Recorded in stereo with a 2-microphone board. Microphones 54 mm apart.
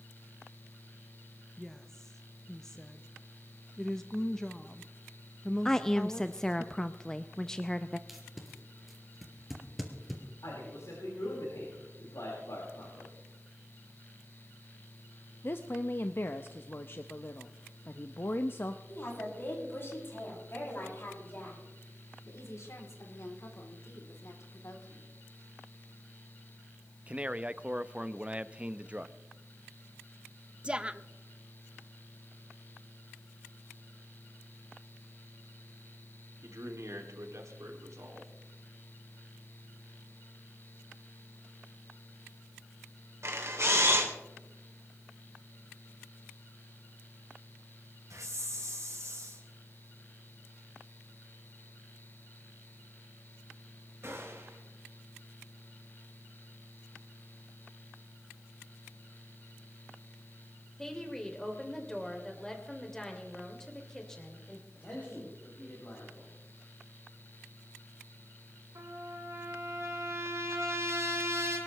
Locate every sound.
1.6 s a woman speaking: 10° left (ahead or behind), 0.8 m
5.7 s a woman speaking: 10° left (ahead or behind), 0.5 m
8.1 s tape being pulled: 5° right (ahead or behind), 2.5 m
10.4 s a man speaking: 85° left, 6.5 m
15.4 s a woman speaking: 45° left (ahead or behind), 0.7 m
18.9 s a woman speaking: 45° left (ahead or behind), 7 m
22.2 s a woman speaking: 65° left (ahead or behind), 3 m
27.1 s a man speaking: 25° right (ahead or behind), 0.6 m
30.6 s a woman speaking: 20° right (ahead or behind), 0.5 m
36.4 s a man speaking: 75° right (ahead or behind), 2.5 m
43.2 s a camera shutter: 60° right (ahead or behind), 3 m
48.1 s a hiss: 85° right, 4 m
54.0 s a gunshot: 55° right (ahead or behind), 4 m
60.8 s a woman speaking: 10° left (ahead or behind), 3 m
64.8 s a man speaking: 35° left (ahead or behind), 5.5 m
68.8 s a trumpet: 65° right (ahead or behind), 3 m